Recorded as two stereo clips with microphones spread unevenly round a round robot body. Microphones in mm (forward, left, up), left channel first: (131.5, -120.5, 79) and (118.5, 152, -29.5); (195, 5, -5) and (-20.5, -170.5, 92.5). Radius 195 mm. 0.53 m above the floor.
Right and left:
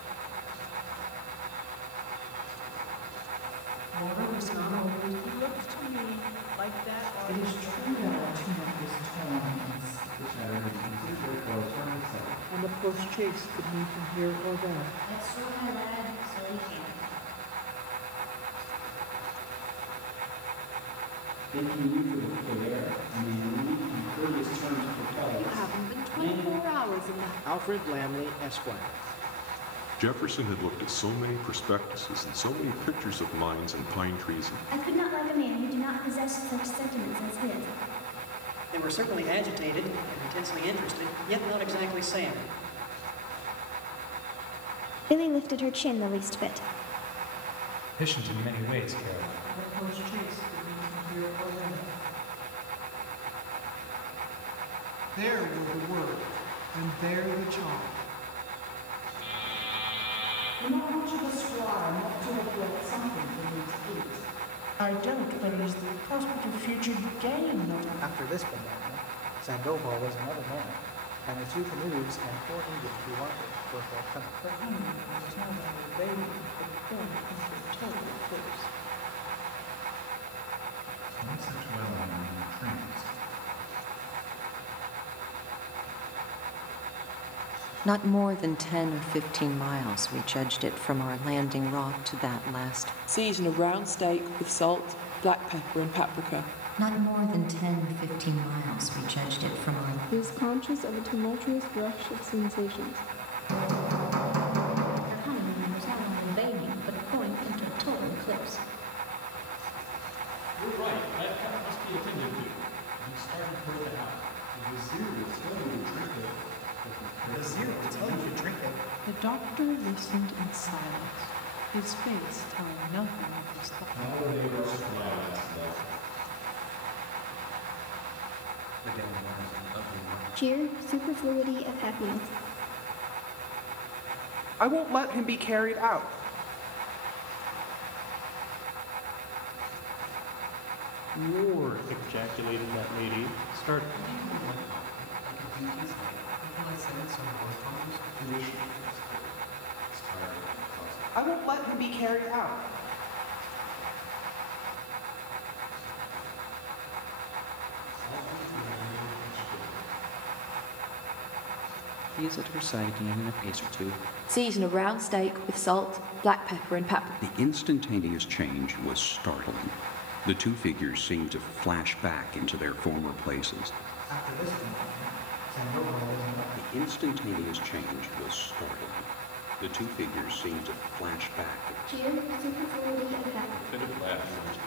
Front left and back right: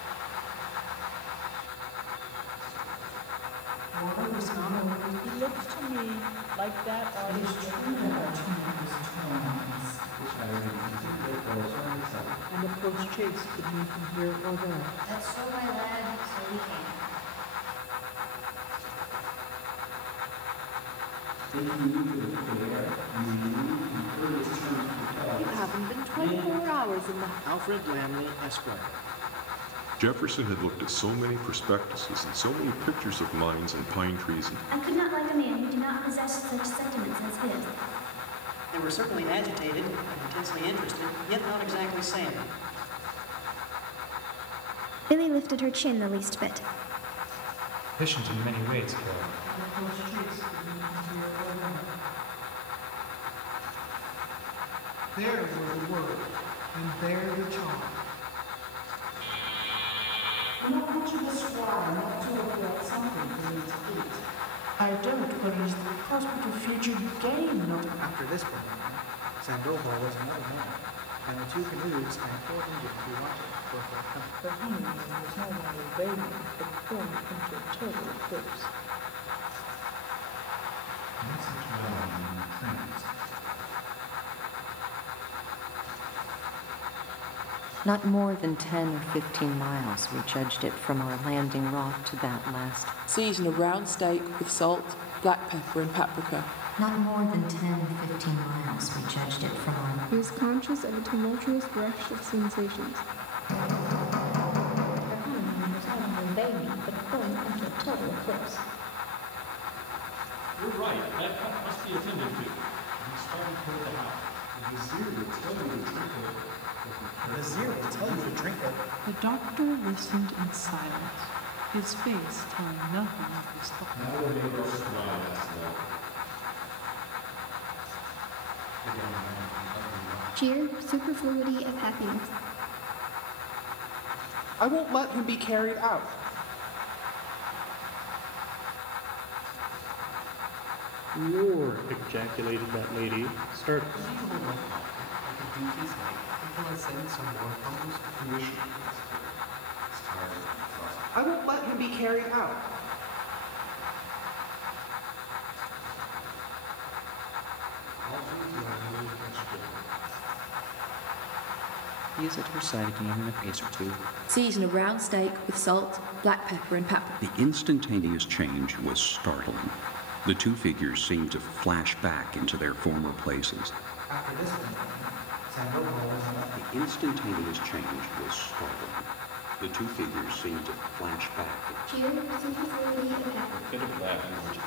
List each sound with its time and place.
3.9 s a woman speaking: 90° left, 4 m; by 5.1 s 55° left, 3 m
5.2 s a woman speaking: 65° right, 2.5 m
7.3 s a woman speaking: 175° right, 7.5 m
10.2 s a man speaking: 145° right, 5.5 m
12.5 s a woman speaking: 65° left, 1.2 m
15.1 s a woman speaking: 145° right, 5 m
21.5 s a man speaking: 155° left, 8.5 m
25.4 s a woman speaking: 45° right, 1.6 m
27.4 s a man speaking: 165° left, 1.0 m
30.0 s a man speaking: 125° right, 1.1 m
34.7 s a woman speaking: 130° right, 3 m
38.7 s a man speaking: 65° left, 2.5 m
45.1 s a woman speaking: 175° left, 0.6 m
48.0 s a man speaking: 110° right, 3 m
49.4 s a woman speaking: 135° left, 6 m
55.2 s a woman speaking: 100° left, 3.5 m
59.2 s a buzzer: 175° left, 2.5 m
60.6 s a woman speaking: 170° right, 9 m
64.8 s a woman speaking: 95° right, 4.5 m
68.0 s a man speaking: 155° left, 1.2 m
74.4 s a woman speaking: 55° right, 2 m
81.2 s a man speaking: 80° left, 5.5 m
87.8 s a woman speaking: 55° left, 0.7 m
93.1 s a woman speaking: straight ahead, 1.2 m
96.8 s a woman speaking: 85° left, 2.5 m
100.1 s a woman speaking: 170° left, 0.6 m
103.5 s hammering: 90° left, 3 m
105.1 s a woman speaking: 95° left, 2.5 m
110.6 s a man speaking: 125° right, 5 m
114.5 s a man speaking: 135° right, 8 m
117.2 s a man speaking: 85° right, 3.5 m
119.1 s a woman speaking: 115° right, 1.1 m
124.0 s a man speaking: 85° left, 8.5 m
128.8 s a man speaking: 75° left, 3 m
130.4 s a woman speaking: 175° right, 1.2 m
134.6 s a woman speaking: 50° left, 1.4 m
141.1 s a man speaking: 75° right, 1.5 m
143.9 s a man speaking: 70° right, 3.5 m
148.2 s a man speaking: 135° right, 6.5 m
151.2 s a woman speaking: 105° right, 1.6 m
158.0 s a man speaking: 125° right, 9.5 m
162.2 s a man speaking: 70° left, 1.0 m
164.3 s a woman speaking: 155° left, 0.9 m
167.2 s a man speaking: 140° right, 0.6 m
174.1 s a man speaking: 145° right, 2.5 m
176.6 s a man speaking: 25° right, 1.8 m
181.9 s a woman speaking: 165° left, 3.5 m
183.5 s a man speaking: 75° right, 3 m